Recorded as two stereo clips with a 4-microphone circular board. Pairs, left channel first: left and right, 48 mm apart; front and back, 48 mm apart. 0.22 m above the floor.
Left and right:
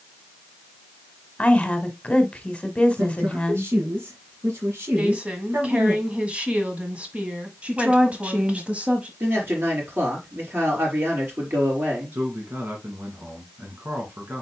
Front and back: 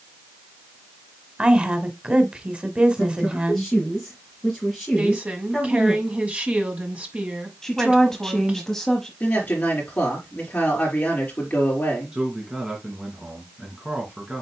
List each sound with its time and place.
1.4 s a woman speaking: 130° left, 1.3 m
3.0 s a woman speaking: 85° right, 3 m
5.0 s a woman speaking: 135° right, 1.8 m
7.6 s a woman speaking: 75° right, 1.1 m
9.2 s a man speaking: 55° right, 5 m
12.1 s a man speaking: 110° right, 2.5 m